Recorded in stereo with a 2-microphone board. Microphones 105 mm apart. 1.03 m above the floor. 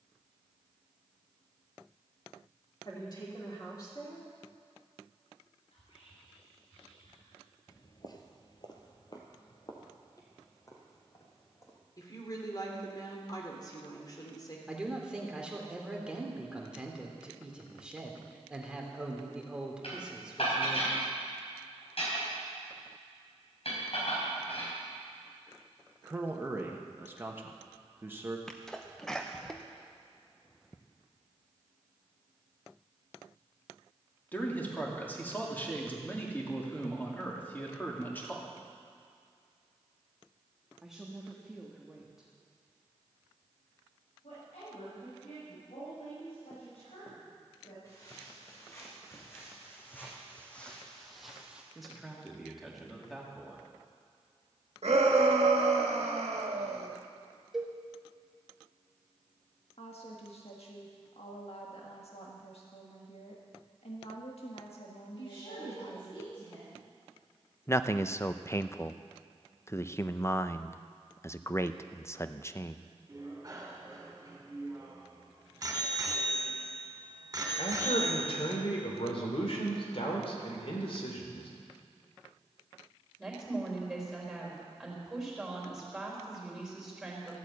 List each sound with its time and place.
2.9 s a woman speaking: 40° left (ahead or behind), 3 m
5.7 s whispering: 70° left (ahead or behind), 4.5 m
7.7 s footsteps: 35° left (ahead or behind), 1.2 m; by 11.8 s 25° left (ahead or behind), 4 m
12.0 s a woman speaking: 35° left (ahead or behind), 2.5 m
14.7 s a man speaking: 10° right (ahead or behind), 2.5 m
19.8 s dishes clattering: 60° left (ahead or behind), 4.5 m
26.1 s a man speaking: 20° right (ahead or behind), 1.4 m
28.5 s a sneeze: 5° left (ahead or behind), 0.7 m
34.3 s a man speaking: 15° left (ahead or behind), 2.5 m
40.8 s a woman speaking: 5° right (ahead or behind), 1.4 m
44.2 s a woman speaking: 85° left, 6.5 m
47.9 s footsteps: 30° left (ahead or behind), 5.5 m; by 51.6 s 10° right (ahead or behind), 1.9 m
51.8 s a man speaking: centre (ahead or behind), 2.5 m
54.8 s a shout: 70° right (ahead or behind), 1.8 m
57.5 s a cowbell: 5° right (ahead or behind), 1.6 m
59.8 s a woman speaking: 65° left (ahead or behind), 1.6 m
65.1 s a woman speaking: 50° left (ahead or behind), 7 m
67.7 s a man speaking: 25° left (ahead or behind), 0.5 m
73.1 s a bicycle bell: 30° right (ahead or behind), 2.5 m
77.6 s a man speaking: 60° left (ahead or behind), 3 m
83.2 s a woman speaking: 5° right (ahead or behind), 4 m